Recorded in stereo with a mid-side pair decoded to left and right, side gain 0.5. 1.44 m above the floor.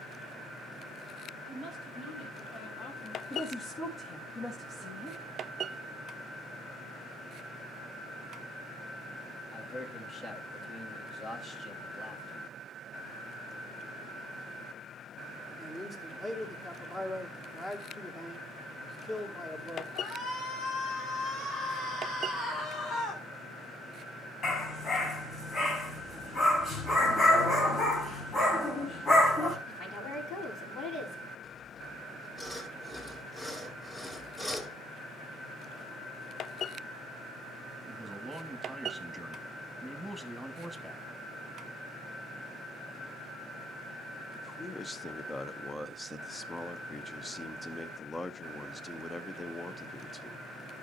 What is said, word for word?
He must have known it by an alchemy. Because you spoke to him. You must have seen him. I heard him shout between exhaustion and laughter. An instant later, the capybara dragged to the bank, was killed by a blow. Find out where it goes and what it is. It was a long and tiresome journey, made mostly on horseback. The weirdest thing about it was that the smaller creatures seemed to make the larger ones do whatever they wanted them to.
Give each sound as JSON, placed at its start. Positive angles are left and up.
{"t": 1.4, "sound": "a woman speaking", "azimuth_deg": 70, "distance_m": 5.0}
{"t": 3.3, "sound": "a woman speaking", "azimuth_deg": 40, "distance_m": 1.7}
{"t": 9.5, "sound": "a man speaking", "azimuth_deg": 40, "distance_m": 2.0}
{"t": 15.6, "sound": "a man speaking", "azimuth_deg": 25, "distance_m": 2.5}
{"t": 19.9, "sound": "a shout", "azimuth_deg": 65, "distance_m": 2.5}
{"t": 24.4, "sound": "a dog barking", "azimuth_deg": 45, "distance_m": 4.0}
{"t": 29.7, "sound": "a woman speaking", "azimuth_deg": 65, "distance_m": 4.0}
{"t": 31.4, "sound": "sawing", "azimuth_deg": 25, "distance_m": 3.0}
{"t": 37.9, "sound": "a man speaking", "azimuth_deg": -5, "distance_m": 1.9}
{"t": 44.3, "sound": "a man speaking", "azimuth_deg": 20, "distance_m": 0.9}